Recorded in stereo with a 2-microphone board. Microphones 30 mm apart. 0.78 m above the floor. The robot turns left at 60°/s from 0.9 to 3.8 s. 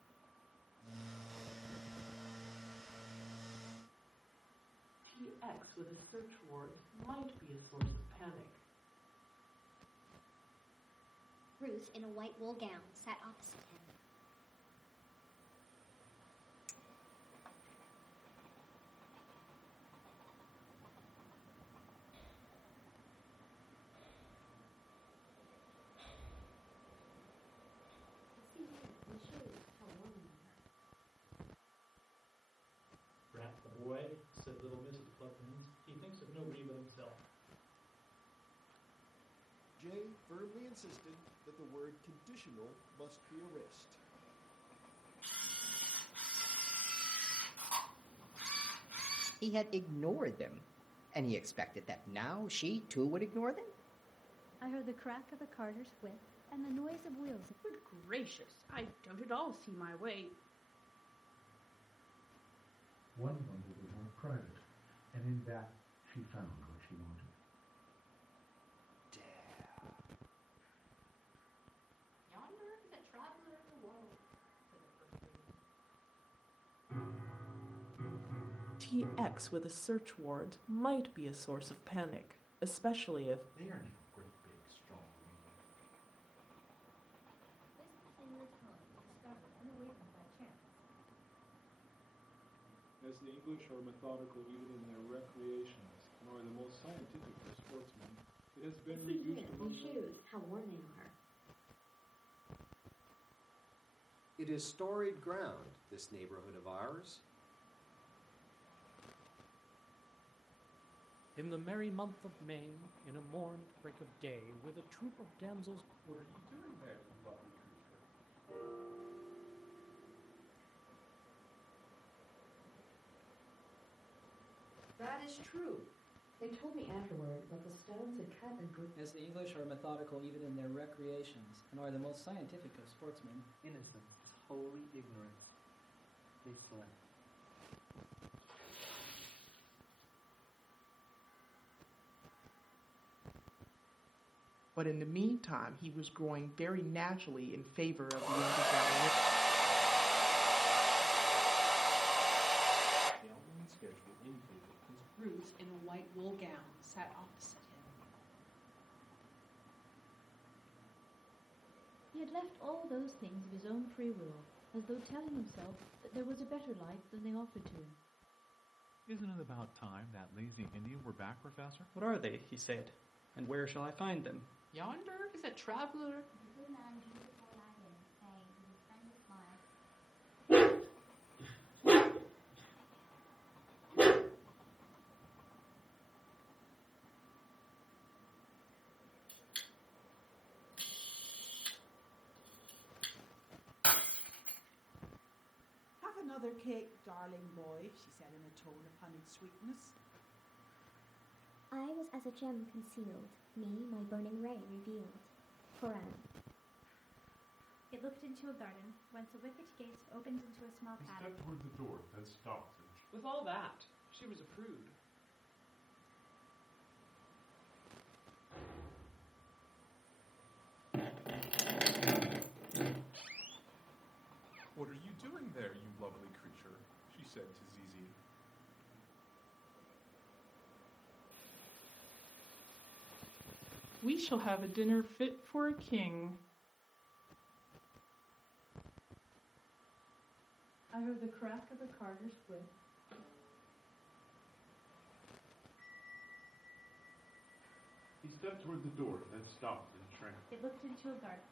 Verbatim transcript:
T X with a search word might be a source of panic. Ruth, in a white wool gown, sat opposite him. Rat the boy, said little Missus Plumpkins. He thinks of nobody but himself. Jay firmly insisted that the word conditional must be erased. He had ignored them, and he expected that now she too would ignore them. I heard the crack of a carter's whip and the noise of wheels. Good gracious, I don't at all see my way. One bundle was more private, and in that she found what she wanted. Dare. Yonder is a traveler of the world, said the first lady. T X with a search warrant might be a source of panic, especially if they are not great big strong men. This singular tongue discovered unawakened by chance. As the English are methodical even in their recreations, nor the most scientific of sportsmen, it has been reduced among shoes how worn they are. It is storied ground, this neighborhood of ours. In the merry month of May, in a morn break of day, with a troop of damsels, what are you doing there, lovely creature? That is true. They told me afterward that the stones had cut and bruised. As the English are methodical even in their recreations, and are the most scientific of sportsmen, innocence is wholly ignorance. They slept. But in the meantime, he was growing very naturally in favor of the underground. Ruth, in a white wool gown, sat opposite him. He had left all those things of his own free will, as though telling himself that there was a better life than they offered to him. Isn't it about time that lazy Indian were back, Professor? What are they, he said, and where shall I find them? Yonder is a traveler. The blue man drew the boy at him, saying with his friendly smile, "Have another cake, darling boy," she said in a tone of honeyed sweetness. I was as a gem concealed, me my burning ray revealed. Koran. It looked into a garden, whence a wicket gate opened into a small paddock. He stepped toward the door, then stopped. With all that, she was a prude. What are you doing there, you lovely creature? She said to Zizi. We shall have a dinner fit for a king. I heard the crack of a carter's whip. He stepped toward the door, then stopped and shrank. It looked into a garden.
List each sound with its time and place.
5.0 s a woman speaking: 50° right (ahead or behind), 5.5 m
7.8 s a thud: 55° left (ahead or behind), 0.6 m
11.6 s a woman speaking: 25° right (ahead or behind), 1.4 m
16.7 s a clink: 20° left (ahead or behind), 0.7 m
22.1 s breathing: 75° left (ahead or behind), 6.5 m
28.4 s a woman speaking: 25° right (ahead or behind), 5 m
33.3 s a man speaking: 75° left (ahead or behind), 6.5 m
39.8 s a man speaking: 15° right (ahead or behind), 1.0 m
45.2 s a camera shutter: 70° left (ahead or behind), 4 m
49.4 s a man speaking: 25° left (ahead or behind), 0.6 m
54.6 s a woman speaking: 25° left (ahead or behind), 0.5 m
57.6 s a woman speaking: 30° right (ahead or behind), 0.9 m
63.1 s a man speaking: 30° right (ahead or behind), 4 m
69.1 s whispering: 35° right (ahead or behind), 1.3 m
72.3 s a woman speaking: 45° right (ahead or behind), 5 m
76.9 s a piano: 50° left (ahead or behind), 5 m
78.8 s a woman speaking: 10° left (ahead or behind), 0.7 m
83.5 s a man speaking: 65° left (ahead or behind), 3 m
87.8 s a woman speaking: 10° right (ahead or behind), 4.5 m
93.0 s a man speaking: 35° right (ahead or behind), 1.3 m
98.9 s a woman speaking: 60° right (ahead or behind), 2.5 m
104.4 s a man speaking: 5° left (ahead or behind), 1.3 m
111.4 s a man speaking: 5° left (ahead or behind), 0.5 m
116.0 s a man speaking: 25° right (ahead or behind), 5.5 m
118.5 s a piano: 50° left (ahead or behind), 3 m
125.0 s a woman speaking: 5° left (ahead or behind), 2.5 m
126.4 s a woman speaking: 10° right (ahead or behind), 3 m
129.0 s a man speaking: 15° right (ahead or behind), 1.2 m
133.6 s a man speaking: 60° right (ahead or behind), 1.5 m
138.4 s a splash: 60° left (ahead or behind), 5 m
144.8 s a woman speaking: 35° right (ahead or behind), 0.8 m
148.1 s a hair dryer: 15° left (ahead or behind), 2 m
153.2 s a man speaking: 15° right (ahead or behind), 1.0 m
155.2 s a woman speaking: 30° left (ahead or behind), 1.7 m
162.1 s a woman speaking: 35° right (ahead or behind), 0.8 m
169.1 s a man speaking: 50° left (ahead or behind), 0.5 m
171.9 s a man speaking: 40° left (ahead or behind), 0.8 m
174.7 s a woman speaking: 30° left (ahead or behind), 1.0 m
176.3 s a woman speaking: 30° right (ahead or behind), 6.5 m
180.5 s a dog barking: 60° left (ahead or behind), 6 m
189.3 s a camera shutter: 70° left (ahead or behind), 4 m
193.8 s breaking glass: 55° left (ahead or behind), 1.4 m
196.0 s a woman speaking: 10° left (ahead or behind), 0.9 m
201.7 s a woman speaking: 15° left (ahead or behind), 0.7 m
207.9 s a woman speaking: 5° left (ahead or behind), 1.0 m
211.0 s a man speaking: 20° right (ahead or behind), 5 m
213.1 s a woman speaking: 40° left (ahead or behind), 1.9 m
218.5 s an explosion: 45° right (ahead or behind), 5.5 m
220.9 s dripping: 55° left (ahead or behind), 1.9 m
223.1 s a squeak: 50° right (ahead or behind), 1.0 m
224.8 s a man speaking: 5° left (ahead or behind), 1.0 m
231.3 s a hiss: 85° left, 4 m
234.0 s a woman speaking: 30° left (ahead or behind), 0.7 m
240.9 s a woman speaking: 25° right (ahead or behind), 3.5 m
243.1 s a snare drum: 75° left (ahead or behind), 6.5 m
245.8 s a bell: 70° left (ahead or behind), 3.5 m
248.2 s a man speaking: 60° left (ahead or behind), 2.0 m
250.5 s a woman speaking: 40° left (ahead or behind), 1.4 m